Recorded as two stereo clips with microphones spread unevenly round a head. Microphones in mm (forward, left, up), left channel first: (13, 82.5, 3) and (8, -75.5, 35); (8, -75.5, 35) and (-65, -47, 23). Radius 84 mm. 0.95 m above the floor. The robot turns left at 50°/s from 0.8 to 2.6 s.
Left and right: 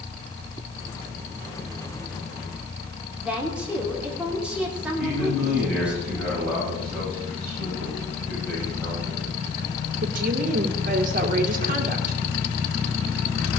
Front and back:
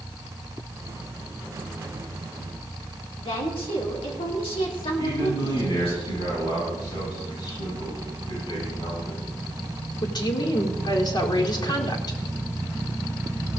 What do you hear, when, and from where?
3.2 s a woman speaking: 5° right, 2.5 m
5.0 s a man speaking: straight ahead, 7 m
10.0 s a woman speaking: 50° right, 2 m